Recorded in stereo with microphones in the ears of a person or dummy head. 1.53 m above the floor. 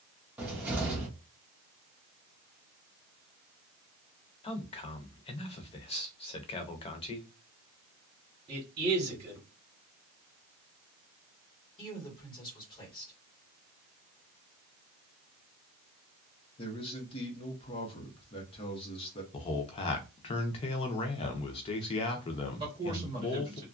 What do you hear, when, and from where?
0.4 s a cupboard door: 5° right (ahead or behind), 0.9 m
4.4 s a man speaking: 30° left (ahead or behind), 0.6 m
8.5 s a man speaking: 20° right (ahead or behind), 1.5 m
11.8 s a man speaking: 25° left (ahead or behind), 1.7 m
16.6 s a man speaking: 30° left (ahead or behind), 1.0 m
19.3 s a man speaking: 30° left (ahead or behind), 0.6 m
22.6 s a man speaking: 25° right (ahead or behind), 1.7 m